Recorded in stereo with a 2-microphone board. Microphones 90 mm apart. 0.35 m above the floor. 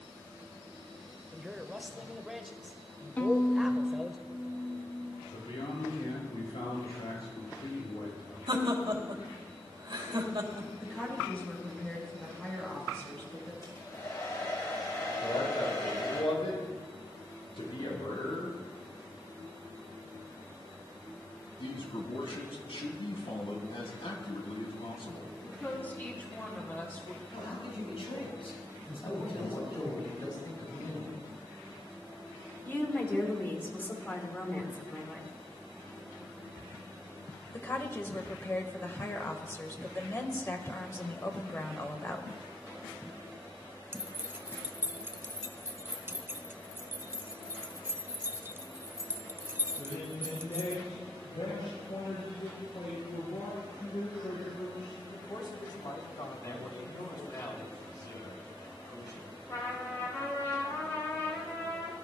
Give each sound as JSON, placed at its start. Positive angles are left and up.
{"t": 1.3, "sound": "a man speaking", "side_deg": -5, "distance_m": 1.0}
{"t": 3.2, "sound": "a violin", "side_deg": 20, "distance_m": 0.8}
{"t": 5.3, "sound": "a man speaking", "side_deg": 70, "distance_m": 6.0}
{"t": 8.5, "sound": "laughter", "side_deg": -55, "distance_m": 2.0}
{"t": 10.8, "sound": "a woman speaking", "side_deg": 15, "distance_m": 5.5}
{"t": 13.6, "sound": "a hair dryer", "side_deg": 45, "distance_m": 5.0}
{"t": 15.2, "sound": "a man speaking", "side_deg": 75, "distance_m": 5.0}
{"t": 21.6, "sound": "a man speaking", "side_deg": 70, "distance_m": 2.5}
{"t": 25.4, "sound": "a woman speaking", "side_deg": 20, "distance_m": 2.5}
{"t": 27.3, "sound": "a man speaking", "side_deg": 75, "distance_m": 5.0}
{"t": 29.0, "sound": "a man speaking", "side_deg": 40, "distance_m": 5.0}
{"t": 32.6, "sound": "a woman speaking", "side_deg": 25, "distance_m": 2.0}
{"t": 37.5, "sound": "a woman speaking", "side_deg": 25, "distance_m": 1.1}
{"t": 43.9, "sound": "keys jangling", "side_deg": -25, "distance_m": 0.5}
{"t": 49.8, "sound": "a man speaking", "side_deg": 70, "distance_m": 5.5}
{"t": 55.0, "sound": "a man speaking", "side_deg": 55, "distance_m": 2.5}
{"t": 56.4, "sound": "a man speaking", "side_deg": 40, "distance_m": 3.5}
{"t": 59.5, "sound": "a trumpet", "side_deg": 30, "distance_m": 4.0}